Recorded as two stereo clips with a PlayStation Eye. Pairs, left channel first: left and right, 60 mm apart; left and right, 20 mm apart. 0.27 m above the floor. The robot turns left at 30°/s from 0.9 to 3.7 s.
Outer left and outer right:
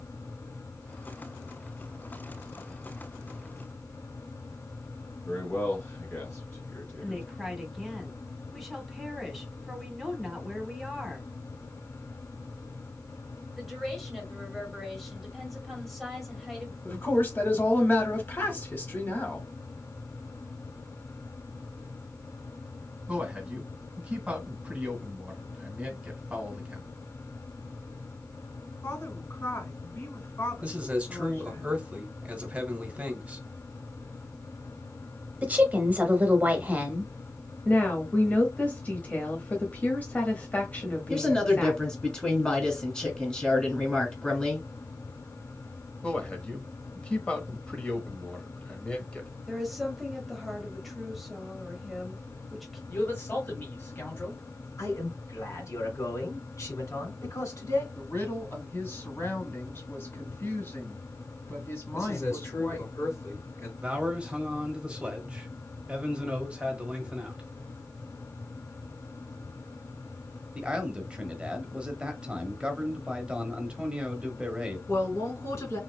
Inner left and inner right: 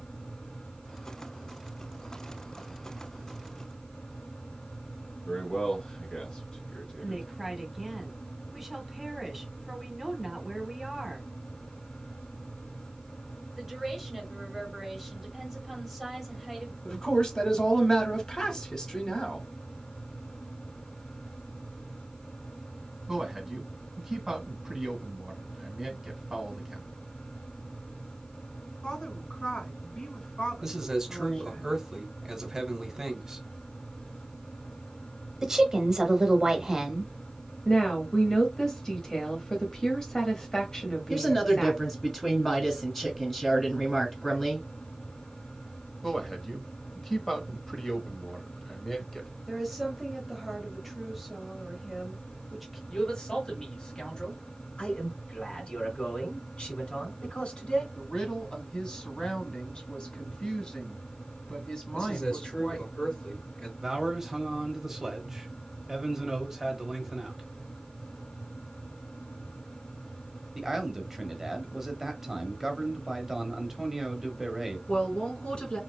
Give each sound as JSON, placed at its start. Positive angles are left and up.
{"t": 5.2, "sound": "a man speaking", "side_deg": 35, "distance_m": 1.6}
{"t": 7.0, "sound": "a woman speaking", "side_deg": 0, "distance_m": 1.5}
{"t": 13.6, "sound": "a woman speaking", "side_deg": 0, "distance_m": 1.5}
{"t": 16.9, "sound": "a man speaking", "side_deg": 35, "distance_m": 1.2}
{"t": 23.1, "sound": "a man speaking", "side_deg": -20, "distance_m": 1.6}
{"t": 28.8, "sound": "a woman speaking", "side_deg": 45, "distance_m": 3.0}
{"t": 30.6, "sound": "a man speaking", "side_deg": -25, "distance_m": 1.0}
{"t": 35.4, "sound": "a woman speaking", "side_deg": -30, "distance_m": 0.9}
{"t": 37.6, "sound": "a woman speaking", "side_deg": 25, "distance_m": 1.2}
{"t": 41.1, "sound": "a woman speaking", "side_deg": 15, "distance_m": 1.7}
{"t": 46.0, "sound": "a man speaking", "side_deg": 20, "distance_m": 1.0}
{"t": 49.5, "sound": "a woman speaking", "side_deg": 0, "distance_m": 0.9}
{"t": 52.9, "sound": "a man speaking", "side_deg": 35, "distance_m": 1.3}
{"t": 54.8, "sound": "a man speaking", "side_deg": 65, "distance_m": 2.0}
{"t": 58.0, "sound": "a woman speaking", "side_deg": 40, "distance_m": 1.9}
{"t": 61.9, "sound": "a man speaking", "side_deg": 50, "distance_m": 2.5}
{"t": 63.8, "sound": "a man speaking", "side_deg": -20, "distance_m": 1.2}
{"t": 70.5, "sound": "a man speaking", "side_deg": -20, "distance_m": 0.9}
{"t": 74.9, "sound": "a woman speaking", "side_deg": 55, "distance_m": 2.0}